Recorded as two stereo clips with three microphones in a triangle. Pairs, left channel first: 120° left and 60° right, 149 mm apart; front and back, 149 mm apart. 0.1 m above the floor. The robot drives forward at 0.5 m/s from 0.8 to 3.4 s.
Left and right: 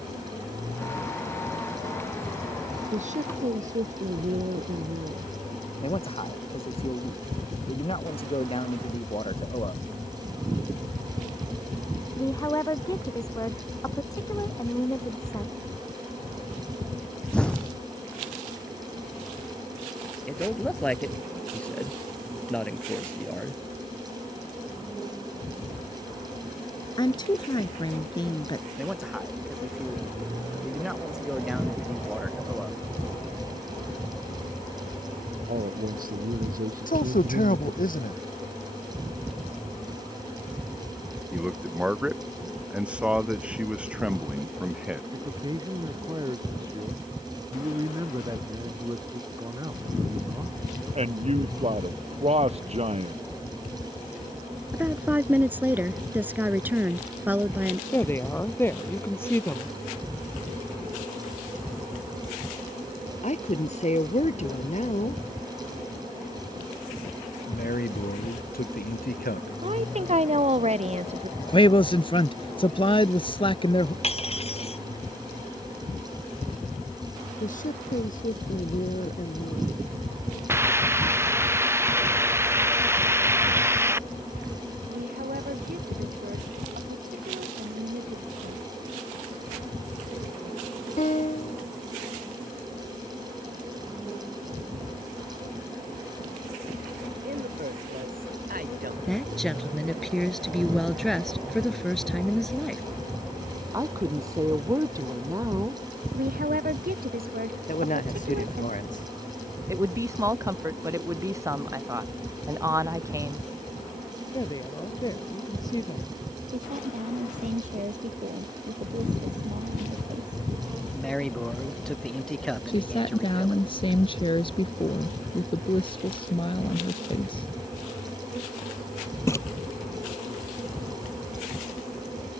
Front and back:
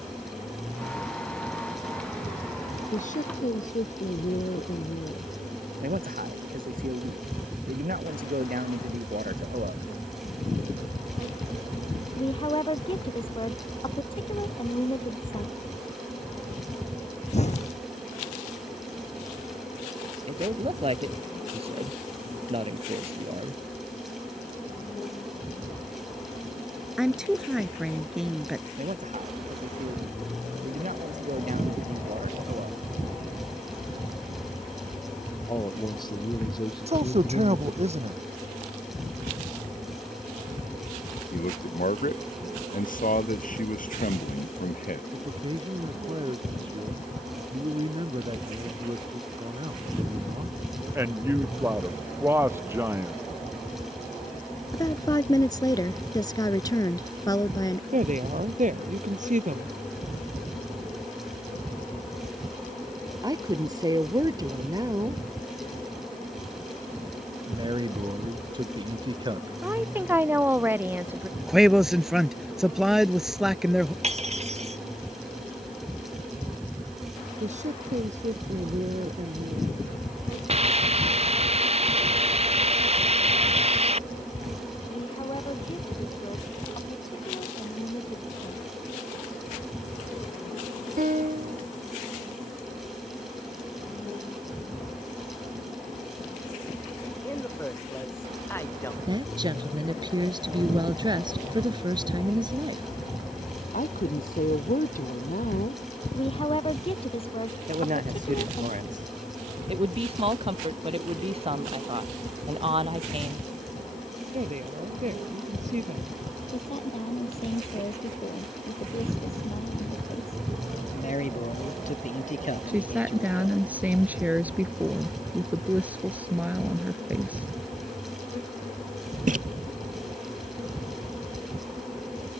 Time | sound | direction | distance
2.9 | a woman speaking | 25° right | ?
5.8 | a man speaking | 170° left | ?
12.2 | a woman speaking | 55° left | ?
17.3 | an explosion | 35° left | ?
20.3 | a man speaking | 160° right | ?
27.0 | a woman speaking | 100° left | ?
28.8 | a man speaking | 145° right | ?
35.5 | a man speaking | 60° right | ?
36.9 | a man speaking | 140° left | ?
41.3 | a man speaking | 20° left | ?
45.1 | a man speaking | 125° right | ?
51.0 | a man speaking | 105° right | ?
54.7 | a woman speaking | straight ahead | ?
57.9 | a woman speaking | 170° right | ?
63.2 | a woman speaking | 125° left | ?
67.5 | a man speaking | 125° left | ?
69.6 | a woman speaking | 105° right | ?
71.4 | a man speaking | 95° left | ?
74.0 | cutlery clinking | 155° left | ?
77.4 | a woman speaking | 145° left | ?
80.5 | a hiss | 135° right | ?
84.9 | a woman speaking | 55° right | ?
91.0 | a piano | 155° left | ?
97.2 | a man speaking | 75° right | ?
99.1 | a woman speaking | 155° right | ?
103.7 | a woman speaking | 5° left | ?
106.1 | a woman speaking | 50° right | ?
107.7 | a man speaking | 150° left | ?
109.7 | a woman speaking | 130° right | ?
114.3 | a woman speaking | 175° left | ?
116.5 | a woman speaking | 40° right | ?
120.9 | a man speaking | 35° left | ?
122.7 | a woman speaking | 110° left | ?
129.3 | a splash | 175° right | ?